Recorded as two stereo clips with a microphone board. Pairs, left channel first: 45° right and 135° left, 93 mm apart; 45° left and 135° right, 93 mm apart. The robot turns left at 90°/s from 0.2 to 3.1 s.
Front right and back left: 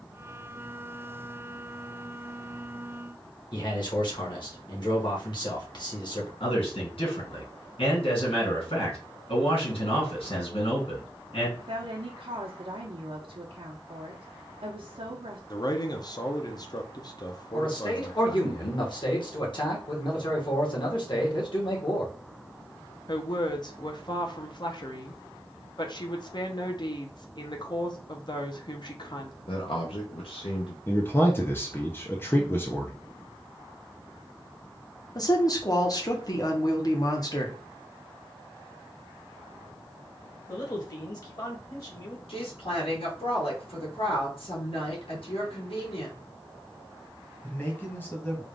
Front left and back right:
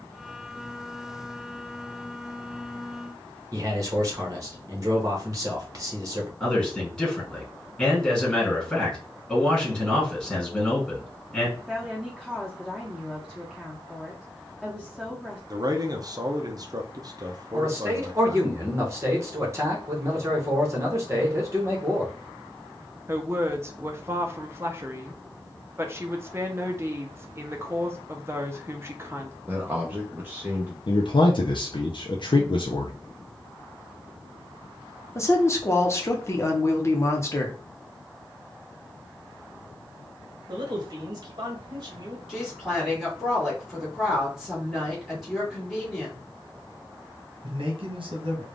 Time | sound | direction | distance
3.5 | a man speaking | 85° right | 1.6 m
6.4 | a man speaking | 40° right | 2.5 m
11.6 | a woman speaking | 135° left | 0.9 m
15.5 | a man speaking | 90° right | 0.8 m
17.5 | a man speaking | 80° right | 1.5 m
23.1 | a woman speaking | 75° right | 0.9 m
29.5 | a man speaking | 65° right | 0.8 m
30.9 | a man speaking | 20° left | 0.6 m
35.1 | a man speaking | 10° right | 1.0 m
40.5 | a man speaking | 90° right | 1.5 m
42.3 | a woman speaking | 50° right | 2 m
47.4 | a man speaking | 115° right | 1.1 m